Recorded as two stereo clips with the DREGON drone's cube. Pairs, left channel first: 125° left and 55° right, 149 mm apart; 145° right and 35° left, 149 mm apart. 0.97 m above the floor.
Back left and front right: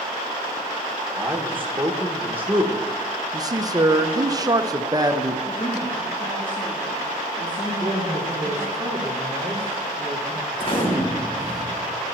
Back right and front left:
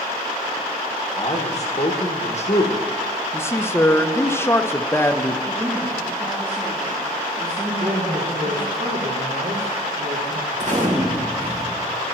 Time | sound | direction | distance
1.2 | a man speaking | 130° right | 1.3 m
3.3 | a man speaking | 90° right | 0.7 m
5.5 | a woman speaking | 105° left | 2 m
7.8 | a man speaking | 15° left | 2 m
10.5 | a gunshot | 70° left | 2.5 m